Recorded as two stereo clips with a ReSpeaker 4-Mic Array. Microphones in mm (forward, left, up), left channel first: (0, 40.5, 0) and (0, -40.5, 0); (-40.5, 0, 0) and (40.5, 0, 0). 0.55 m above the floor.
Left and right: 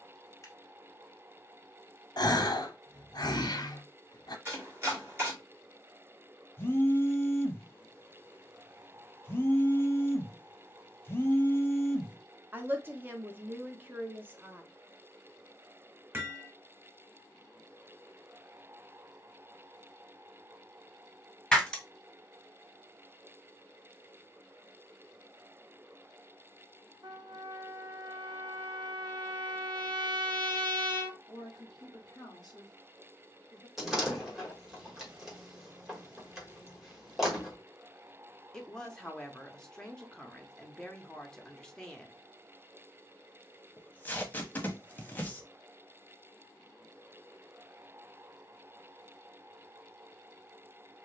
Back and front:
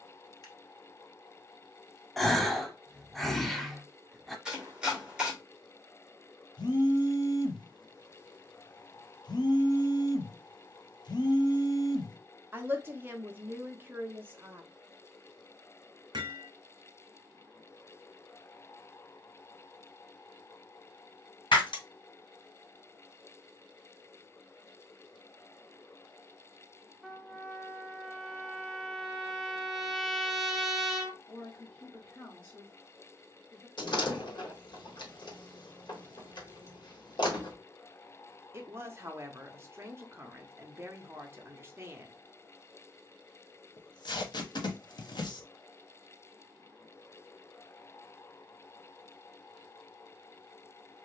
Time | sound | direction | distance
0.4 | scissors | 145° left | 1.3 m
2.2 | a gasp | 90° left | 0.5 m
4.5 | chopping | 70° right | 1.5 m
6.6 | a phone buzzing | 150° left | 0.5 m
12.5 | a woman speaking | 45° right | 0.7 m
16.1 | hammering | 25° right | 0.8 m
21.5 | breaking glass | 170° left | 1.9 m
27.0 | a trumpet | 90° right | 0.9 m
31.3 | a woman speaking | 115° left | 1.4 m
33.8 | a door slam | 175° right | 1.4 m
38.5 | a woman speaking | 15° left | 0.6 m
43.8 | tape being pulled | 155° left | 0.7 m